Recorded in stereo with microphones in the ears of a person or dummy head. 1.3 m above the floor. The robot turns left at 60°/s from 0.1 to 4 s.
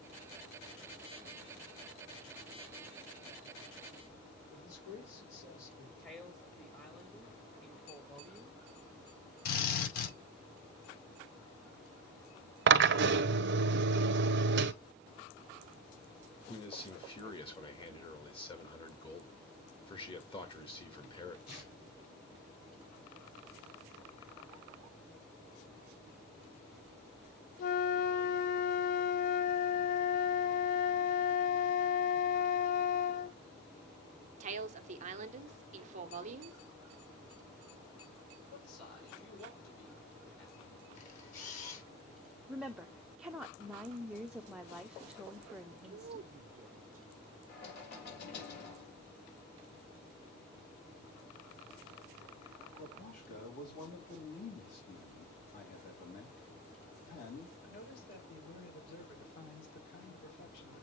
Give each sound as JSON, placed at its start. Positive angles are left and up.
{"t": 4.5, "sound": "a man speaking", "side_deg": 85, "distance_m": 4.0}
{"t": 6.0, "sound": "a woman speaking", "side_deg": 15, "distance_m": 1.7}
{"t": 9.4, "sound": "a drill", "side_deg": 55, "distance_m": 5.0}
{"t": 12.7, "sound": "a drill", "side_deg": -60, "distance_m": 0.7}
{"t": 16.5, "sound": "a man speaking", "side_deg": 25, "distance_m": 1.3}
{"t": 21.5, "sound": "tearing paper", "side_deg": 60, "distance_m": 3.5}
{"t": 27.6, "sound": "a flute", "side_deg": 55, "distance_m": 0.5}
{"t": 34.4, "sound": "a woman speaking", "side_deg": -40, "distance_m": 1.0}
{"t": 38.5, "sound": "a man speaking", "side_deg": 80, "distance_m": 4.0}
{"t": 41.0, "sound": "a camera shutter", "side_deg": 45, "distance_m": 4.0}
{"t": 42.5, "sound": "a woman speaking", "side_deg": -5, "distance_m": 0.5}
{"t": 45.8, "sound": "a man speaking", "side_deg": -40, "distance_m": 0.5}
{"t": 47.5, "sound": "knocking", "side_deg": 65, "distance_m": 4.0}
{"t": 52.8, "sound": "a man speaking", "side_deg": 60, "distance_m": 3.0}
{"t": 57.6, "sound": "a man speaking", "side_deg": 75, "distance_m": 5.5}